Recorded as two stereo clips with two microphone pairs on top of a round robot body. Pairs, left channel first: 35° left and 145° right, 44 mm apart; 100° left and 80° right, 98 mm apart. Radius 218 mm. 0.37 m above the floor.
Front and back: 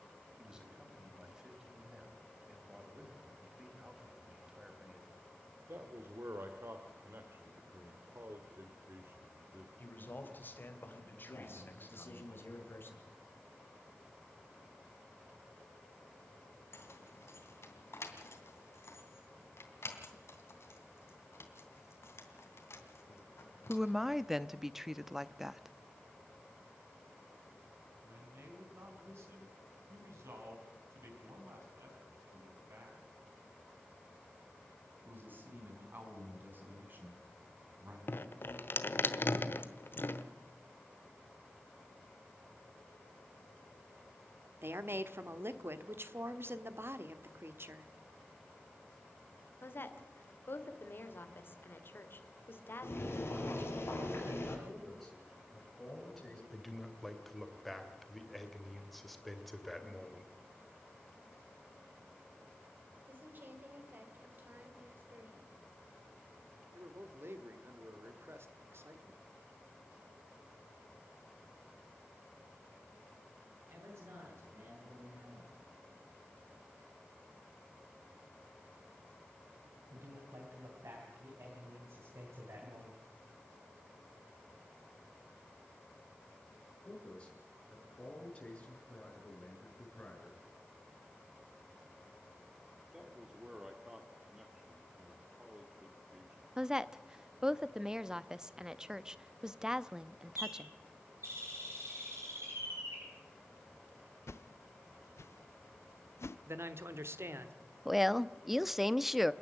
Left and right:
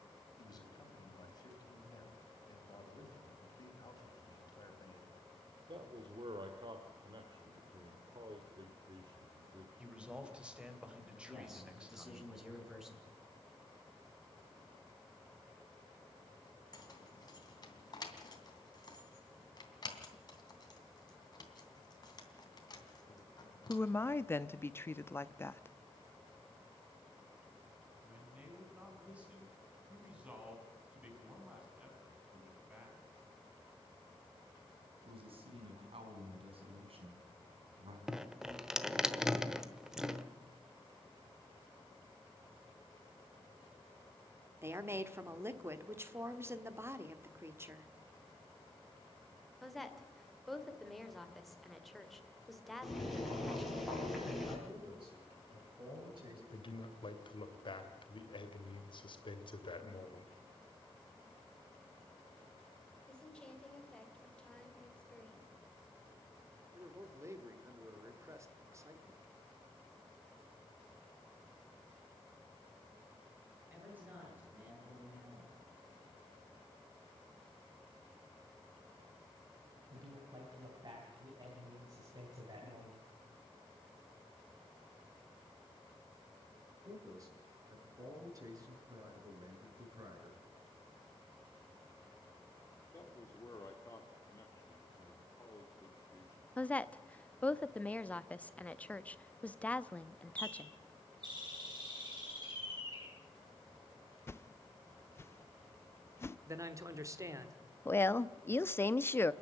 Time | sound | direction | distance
0.4 | a man speaking | 145° left | 4.5 m
5.7 | a man speaking | 120° right | 1.9 m
9.8 | a man speaking | straight ahead | 3.5 m
11.3 | a man speaking | 5° left | 5.5 m
16.7 | keys jangling | 55° left | 3 m
23.7 | a woman speaking | 140° left | 0.9 m
28.0 | a man speaking | 160° right | 4.5 m
35.0 | a man speaking | 100° right | 5.5 m
38.1 | dripping | 5° left | 1.3 m
44.6 | a woman speaking | 145° right | 1.5 m
49.6 | a woman speaking | 10° left | 2.5 m
52.8 | boiling | 10° left | 5.5 m
54.7 | a man speaking | 45° right | 8 m
56.5 | a man speaking | 125° left | 2.5 m
63.1 | a woman speaking | straight behind | 3.5 m
66.7 | a man speaking | 140° right | 2 m
73.7 | a man speaking | 155° right | 10 m
79.9 | a man speaking | 130° right | 3.5 m
86.8 | a man speaking | 25° right | 7 m
92.9 | a man speaking | 150° left | 2 m
96.6 | a woman speaking | 155° left | 0.9 m
100.3 | a bird | 130° right | 9 m
104.3 | a whoosh | 35° left | 0.5 m
106.5 | a man speaking | 135° right | 1.6 m
107.8 | a woman speaking | 135° left | 0.9 m